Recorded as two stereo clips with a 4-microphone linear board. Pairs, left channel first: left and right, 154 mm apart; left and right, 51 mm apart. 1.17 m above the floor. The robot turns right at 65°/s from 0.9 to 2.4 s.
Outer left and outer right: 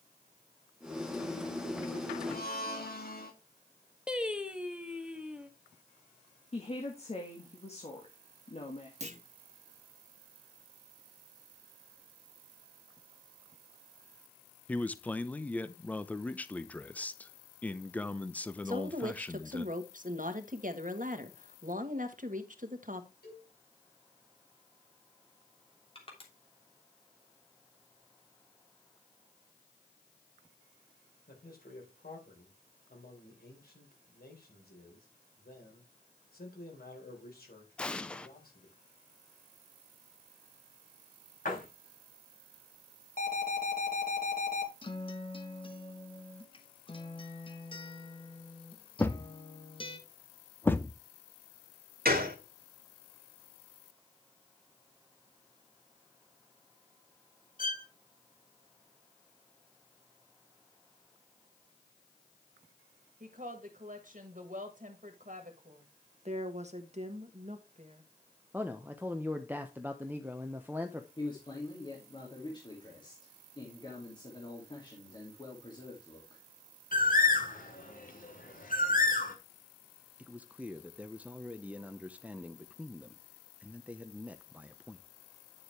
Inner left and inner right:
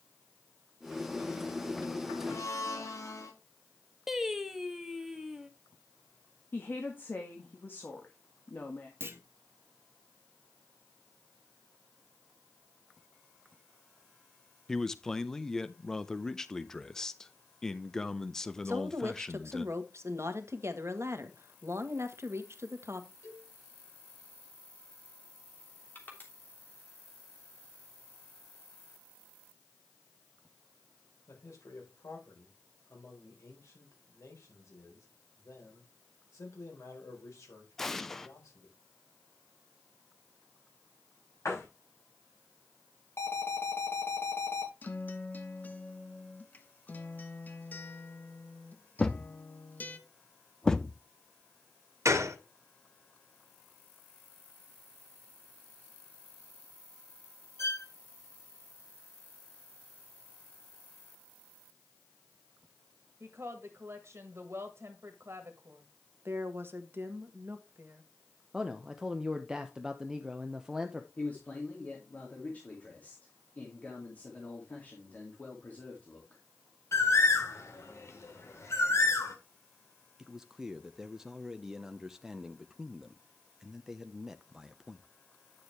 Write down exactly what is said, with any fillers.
He hated saying he was sorry. No match. He was plainly yet rather richly dressed, in garments of an old-fashioned... took some ropes and knotted together a ladder, long enough to reach to the top. The history of property among the ancient nations is, then, simply a matter of research and curiosity. He called the collection the Well-Tempered Clavichord. There was a dim nook there. Oh no, I told him you were daft about the Negro and the philanthropist. He was plainly yet rather richly dressed, in garments of an old-fashioned and well-preserved look. It was clear that there was already an understanding between them, and that they had met by appointment.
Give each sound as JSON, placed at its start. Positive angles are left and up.
{"t": 2.2, "sound": "a blender", "side_deg": 70, "distance_m": 2.5}
{"t": 4.1, "sound": "singing", "side_deg": -5, "distance_m": 1.0}
{"t": 6.5, "sound": "a woman speaking", "side_deg": 40, "distance_m": 1.8}
{"t": 9.0, "sound": "a clunk", "side_deg": -45, "distance_m": 1.3}
{"t": 14.7, "sound": "a man speaking", "side_deg": 10, "distance_m": 0.6}
{"t": 18.6, "sound": "a woman speaking", "side_deg": -60, "distance_m": 1.4}
{"t": 23.2, "sound": "a cowbell", "side_deg": 85, "distance_m": 5.5}
{"t": 25.9, "sound": "crushing", "side_deg": 35, "distance_m": 3.0}
{"t": 31.3, "sound": "a man speaking", "side_deg": 80, "distance_m": 4.5}
{"t": 37.8, "sound": "an explosion", "side_deg": 5, "distance_m": 0.6}
{"t": 41.5, "sound": "a door slam", "side_deg": 65, "distance_m": 5.0}
{"t": 43.2, "sound": "an alarm", "side_deg": 60, "distance_m": 2.5}
{"t": 44.8, "sound": "a guitar", "side_deg": 35, "distance_m": 1.1}
{"t": 49.0, "sound": "a thud", "side_deg": 15, "distance_m": 0.8}
{"t": 52.0, "sound": "a gunshot", "side_deg": -75, "distance_m": 1.9}
{"t": 57.6, "sound": "a violin", "side_deg": 60, "distance_m": 1.7}
{"t": 63.2, "sound": "a woman speaking", "side_deg": -55, "distance_m": 1.7}
{"t": 66.2, "sound": "a woman speaking", "side_deg": -45, "distance_m": 1.5}
{"t": 68.5, "sound": "a man speaking", "side_deg": -10, "distance_m": 0.9}
{"t": 71.2, "sound": "a man speaking", "side_deg": 30, "distance_m": 2.5}
{"t": 76.9, "sound": "a bird", "side_deg": 60, "distance_m": 2.0}
{"t": 80.2, "sound": "a man speaking", "side_deg": -10, "distance_m": 0.7}